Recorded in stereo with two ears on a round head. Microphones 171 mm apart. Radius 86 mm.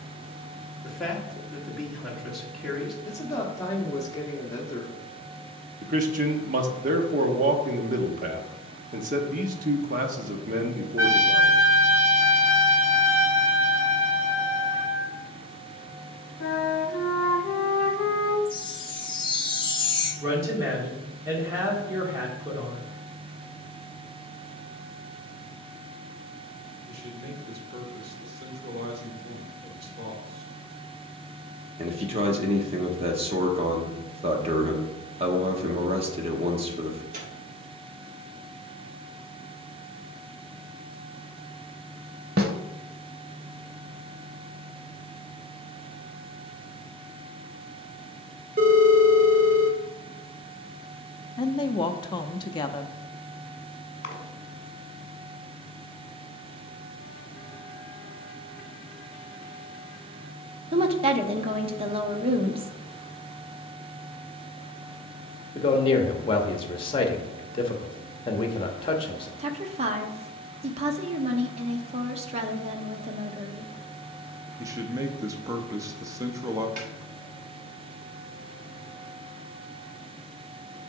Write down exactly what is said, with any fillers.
The fact that the bee huntress carries... It's about time was getting an enter. The Christian must therefore walk in the middle path and set these two classes of men before his eyes. Run to Madden and have your hat put on. You should make this purpose the centralizing point of his thoughts. And if he tries anything of that sort on, thought Durham, I will have him arrested at once for the... And they walked home together. So much better than going to the lower rooms. To go near him while he is reciting will be difficult, and we cannot touch him. Chapter five. Deposit your money in a florist rather than with a notary. You should make this purpose the central...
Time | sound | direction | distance
0.8 | a man speaking | centre (ahead or behind) | 1.7 m
3.0 | a woman speaking | 20° left (ahead or behind) | 1.4 m
5.8 | a man speaking | 45° right (ahead or behind) | 0.9 m
11.0 | a trumpet | 15° right (ahead or behind) | 1.8 m
16.4 | a flute | 55° left (ahead or behind) | 1.2 m
18.4 | a chime | 25° left (ahead or behind) | 3.5 m
20.2 | a woman speaking | 15° right (ahead or behind) | 2 m
26.9 | a man speaking | 60° right (ahead or behind) | 1.7 m
31.8 | a man speaking | 35° right (ahead or behind) | 1.0 m
37.1 | tearing paper | 45° right (ahead or behind) | 1.8 m
42.4 | a snare drum | 55° right (ahead or behind) | 0.9 m
48.6 | a phone ringing | 50° right (ahead or behind) | 1.0 m
51.4 | a woman speaking | 25° left (ahead or behind) | 0.5 m
54.0 | a splash | 55° left (ahead or behind) | 1.3 m
60.7 | a woman speaking | 30° right (ahead or behind) | 0.7 m
65.5 | a man speaking | 30° left (ahead or behind) | 0.9 m
69.4 | a woman speaking | 35° right (ahead or behind) | 0.7 m
74.6 | a man speaking | 20° right (ahead or behind) | 0.6 m
76.8 | a snare drum | 45° right (ahead or behind) | 1.6 m